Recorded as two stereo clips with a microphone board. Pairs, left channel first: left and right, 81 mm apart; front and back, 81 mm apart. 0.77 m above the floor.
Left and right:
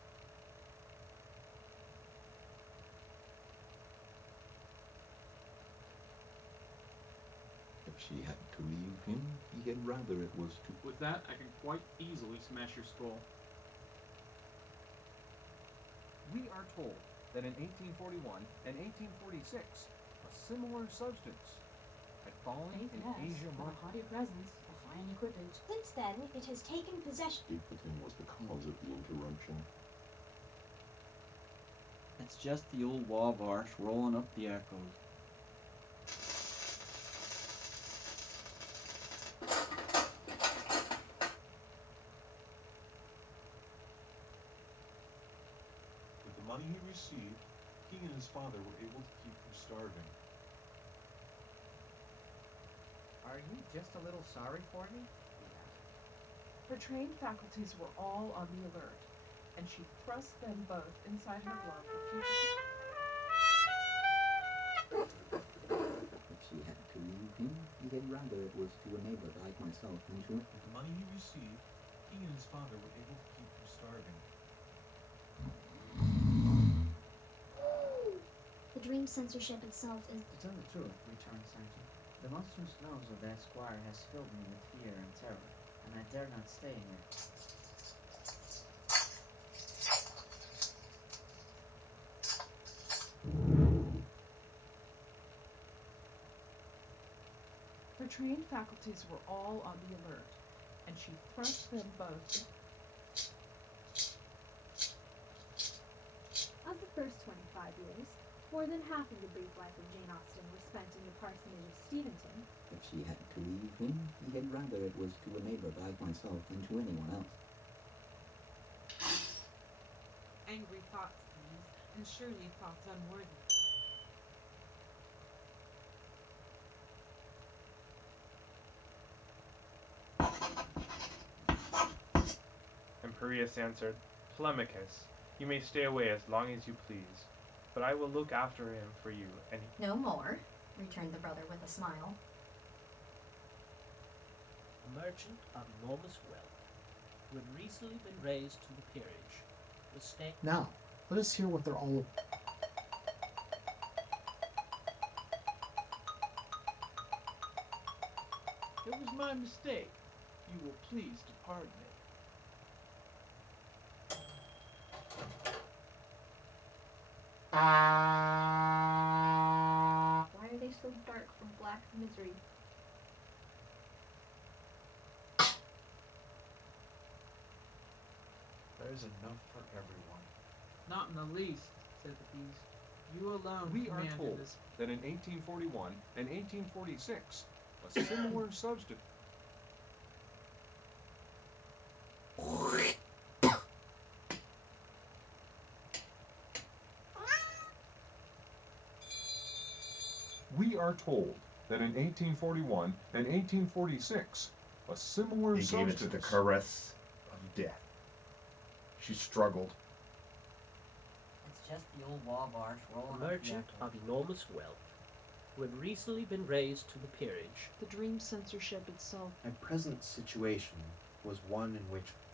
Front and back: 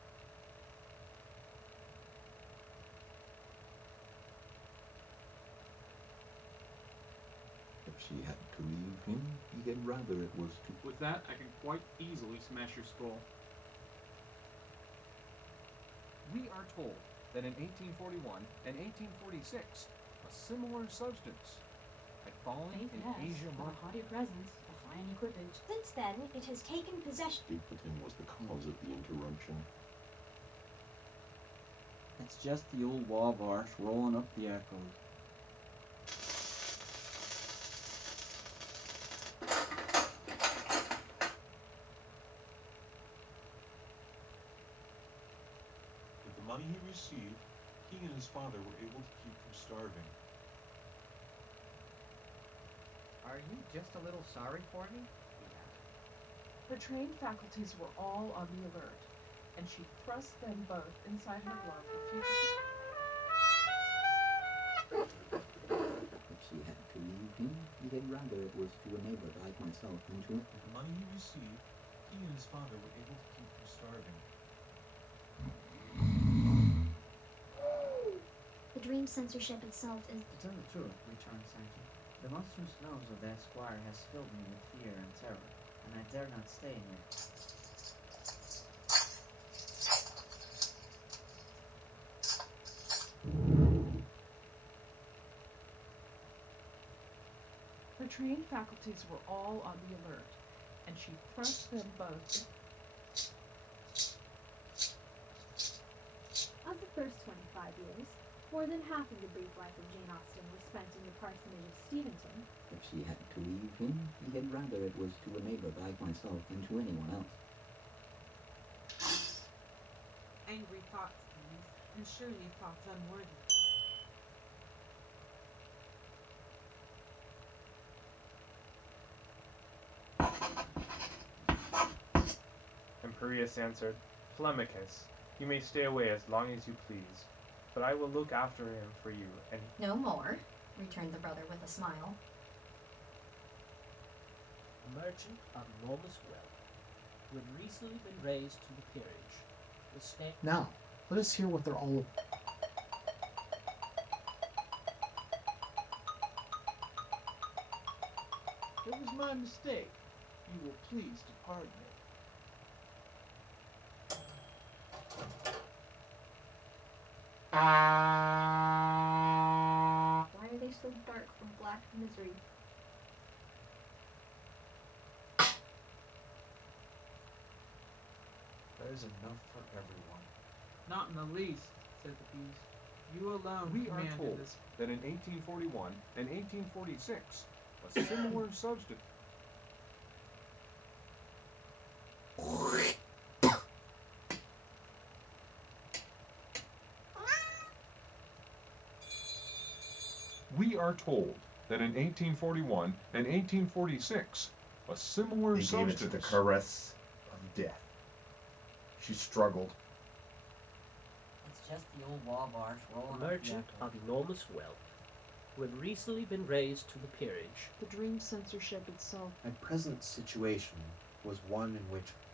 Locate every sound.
7.9 s a man speaking: 165° right, 0.8 m
10.8 s a man speaking: 130° left, 1.5 m
16.2 s a man speaking: 85° left, 0.6 m
22.7 s a woman speaking: 65° left, 1.2 m
25.7 s a woman speaking: 100° left, 1.6 m
27.5 s a man speaking: 90° left, 1.0 m
32.2 s a man speaking: straight behind, 0.5 m
36.1 s frying: 75° left, 0.8 m
39.4 s cutlery clinking: 90° left, 0.9 m
46.2 s a man speaking: 90° left, 1.4 m
53.2 s a man speaking: 115° left, 0.7 m
56.7 s a woman speaking: 35° left, 0.9 m
61.5 s a trumpet: 5° right, 0.8 m
64.9 s a cat meowing: 60° left, 0.9 m
66.3 s a man speaking: 130° right, 1.2 m
70.5 s a man speaking: 155° left, 1.6 m
75.4 s snoring: 55° left, 1.1 m
78.8 s a woman speaking: 75° left, 1.4 m
80.3 s a man speaking: 50° left, 0.8 m
87.1 s tearing paper: 150° left, 1.7 m
93.2 s a whoosh: 175° left, 0.6 m
98.0 s a woman speaking: 125° left, 0.8 m
101.4 s a dropped coin: 165° right, 1.1 m
106.6 s a woman speaking: 130° left, 1.1 m
112.7 s a man speaking: 125° left, 1.3 m
118.9 s a dropped coin: 155° right, 0.8 m
120.5 s a woman speaking: straight behind, 1.0 m
123.5 s a clink: 50° left, 0.9 m
130.2 s writing: 115° left, 1.4 m
133.0 s a man speaking: 25° right, 0.7 m
139.8 s a woman speaking: 145° left, 1.7 m
144.8 s a man speaking: straight ahead, 1.0 m
150.4 s a man speaking: 50° right, 0.6 m
152.2 s a ringtone: 170° left, 1.0 m
158.8 s a woman speaking: 15° right, 0.6 m
164.1 s a microwave: 150° left, 1.2 m
167.5 s a trumpet: 110° left, 1.3 m
170.3 s a woman speaking: 160° right, 1.0 m
175.4 s a snare drum: 105° left, 1.1 m
178.8 s a man speaking: 20° left, 0.9 m
180.9 s a woman speaking: 120° left, 1.0 m
183.6 s a man speaking: 10° right, 0.6 m
187.9 s a cough: 150° right, 0.9 m
192.4 s throat clearing: 35° left, 0.6 m
194.3 s chopping: 155° right, 1.0 m
197.2 s a cat meowing: 145° right, 1.0 m
199.0 s a bell: 165° left, 1.3 m
200.5 s a man speaking: 105° right, 0.6 m
205.5 s a man speaking: 25° left, 1.2 m
211.4 s a man speaking: 150° left, 1.7 m
213.1 s a man speaking: 50° right, 0.6 m
217.8 s a woman speaking: straight ahead, 0.6 m
219.4 s a man speaking: 155° left, 1.3 m